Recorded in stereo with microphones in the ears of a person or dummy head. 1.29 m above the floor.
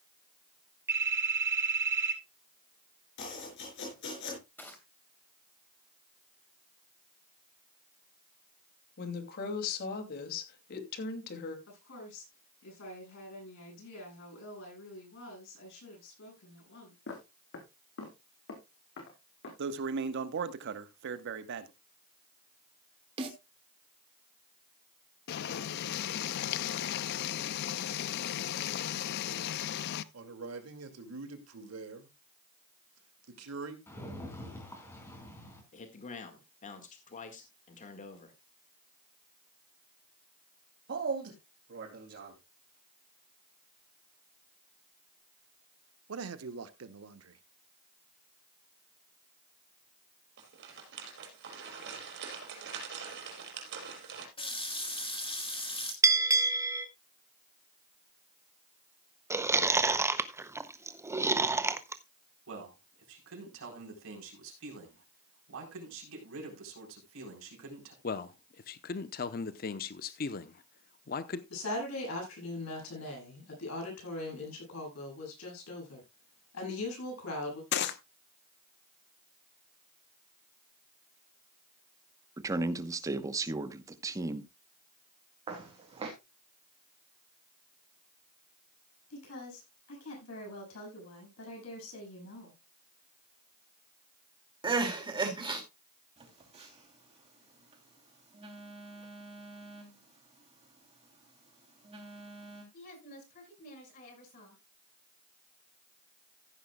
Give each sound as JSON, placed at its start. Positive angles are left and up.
{"t": 0.9, "sound": "a phone ringing", "side_deg": -15, "distance_m": 4.5}
{"t": 3.2, "sound": "chopping", "side_deg": 60, "distance_m": 5.5}
{"t": 4.6, "sound": "crushing", "side_deg": 10, "distance_m": 3.0}
{"t": 9.0, "sound": "a woman speaking", "side_deg": 60, "distance_m": 2.5}
{"t": 11.7, "sound": "a woman speaking", "side_deg": 65, "distance_m": 10.0}
{"t": 17.1, "sound": "footsteps", "side_deg": 65, "distance_m": 4.0}
{"t": 19.6, "sound": "a man speaking", "side_deg": -65, "distance_m": 1.3}
{"t": 23.2, "sound": "a snare drum", "side_deg": -25, "distance_m": 2.0}
{"t": 25.3, "sound": "boiling", "side_deg": 60, "distance_m": 0.7}
{"t": 30.1, "sound": "a man speaking", "side_deg": -85, "distance_m": 2.5}
{"t": 33.9, "sound": "a rattle", "side_deg": 15, "distance_m": 4.5}
{"t": 35.7, "sound": "a man speaking", "side_deg": 40, "distance_m": 1.8}
{"t": 40.9, "sound": "a man speaking", "side_deg": -60, "distance_m": 2.5}
{"t": 46.1, "sound": "a man speaking", "side_deg": -75, "distance_m": 1.2}
{"t": 50.4, "sound": "a rattle", "side_deg": -60, "distance_m": 5.0}
{"t": 54.4, "sound": "a running tap", "side_deg": 30, "distance_m": 1.6}
{"t": 56.0, "sound": "a bell", "side_deg": -15, "distance_m": 1.4}
{"t": 59.3, "sound": "chewing", "side_deg": -10, "distance_m": 0.6}
{"t": 62.5, "sound": "a man speaking", "side_deg": -70, "distance_m": 4.0}
{"t": 68.0, "sound": "a man speaking", "side_deg": 45, "distance_m": 0.8}
{"t": 71.5, "sound": "a woman speaking", "side_deg": 90, "distance_m": 8.0}
{"t": 77.7, "sound": "crushing", "side_deg": 60, "distance_m": 1.0}
{"t": 82.4, "sound": "a man speaking", "side_deg": -20, "distance_m": 1.0}
{"t": 85.5, "sound": "footsteps", "side_deg": -30, "distance_m": 3.0}
{"t": 89.1, "sound": "a woman speaking", "side_deg": 80, "distance_m": 7.5}
{"t": 94.6, "sound": "crying", "side_deg": -25, "distance_m": 2.5}
{"t": 96.2, "sound": "a phone buzzing", "side_deg": -30, "distance_m": 3.0}
{"t": 102.7, "sound": "a woman speaking", "side_deg": 55, "distance_m": 7.0}